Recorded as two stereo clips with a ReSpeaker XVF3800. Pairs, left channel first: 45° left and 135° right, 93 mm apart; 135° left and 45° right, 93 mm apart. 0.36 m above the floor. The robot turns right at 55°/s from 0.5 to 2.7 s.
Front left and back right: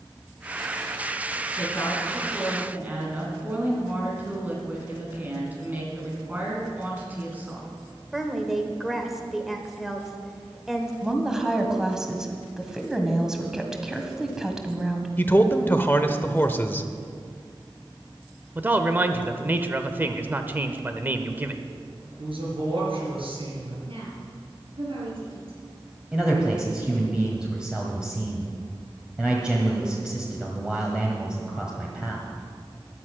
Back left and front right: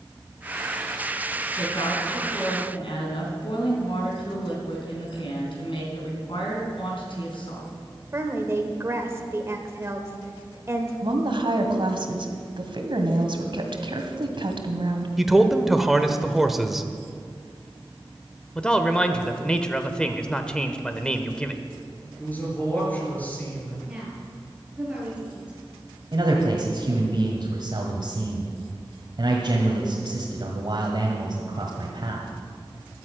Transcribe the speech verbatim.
Take off the torch and add enough boiling water to the liquid in the pan to make the required quantity of salt. Firmly they grasped the axe hilts, and among the higher classes, the fingernails were kept carefully cut and round. He told them to harness the horses. But I'll remind you that the nature of a thing is not changed by the name you give it. It was a voluptuous scene. Now, who are we? In other places, human beings were seldom seen, and I generally subsisted on the wild animals that crossed my path.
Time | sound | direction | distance
1.5 | a woman speaking | 90° left | 4 m
8.1 | a woman speaking | 50° right | 1.5 m
11.0 | a woman speaking | 55° right | 1.9 m
15.2 | a man speaking | 35° left | 0.8 m
18.6 | a man speaking | 160° right | 0.9 m
22.2 | a man speaking | 155° right | 5 m
23.9 | a woman speaking | 120° right | 5.5 m
26.1 | a man speaking | 60° right | 1.7 m